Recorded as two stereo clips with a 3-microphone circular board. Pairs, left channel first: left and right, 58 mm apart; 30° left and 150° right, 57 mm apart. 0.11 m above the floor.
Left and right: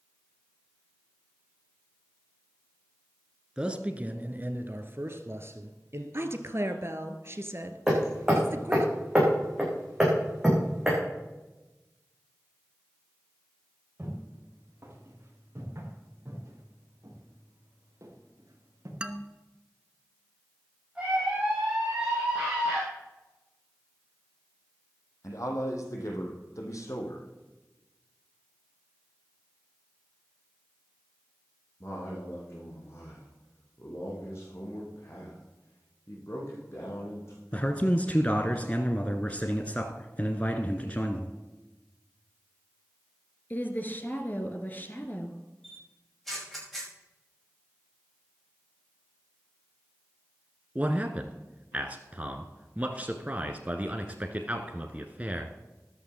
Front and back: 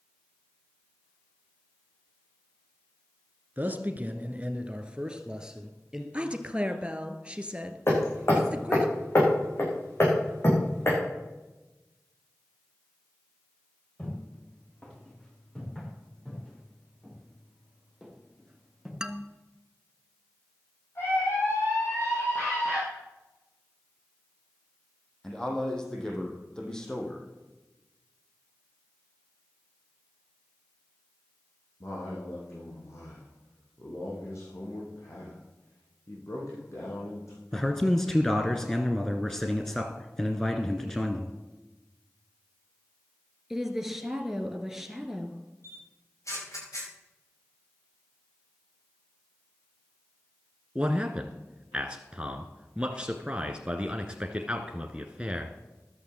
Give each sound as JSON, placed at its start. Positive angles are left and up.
{"t": 3.6, "sound": "a man speaking", "azimuth_deg": -150, "distance_m": 1.6}
{"t": 6.1, "sound": "a woman speaking", "azimuth_deg": -85, "distance_m": 1.5}
{"t": 7.9, "sound": "hammering", "azimuth_deg": -10, "distance_m": 8.0}
{"t": 14.0, "sound": "footsteps", "azimuth_deg": -40, "distance_m": 8.0}
{"t": 19.0, "sound": "a man speaking", "azimuth_deg": -105, "distance_m": 1.3}
{"t": 20.9, "sound": "a scream", "azimuth_deg": -10, "distance_m": 5.0}
{"t": 25.2, "sound": "a man speaking", "azimuth_deg": 110, "distance_m": 3.5}
{"t": 31.8, "sound": "a man speaking", "azimuth_deg": 55, "distance_m": 5.0}
{"t": 37.5, "sound": "a man speaking", "azimuth_deg": 105, "distance_m": 1.2}
{"t": 43.5, "sound": "a woman speaking", "azimuth_deg": 130, "distance_m": 1.7}
{"t": 45.6, "sound": "a camera shutter", "azimuth_deg": 5, "distance_m": 10.0}
{"t": 50.8, "sound": "a man speaking", "azimuth_deg": -105, "distance_m": 1.2}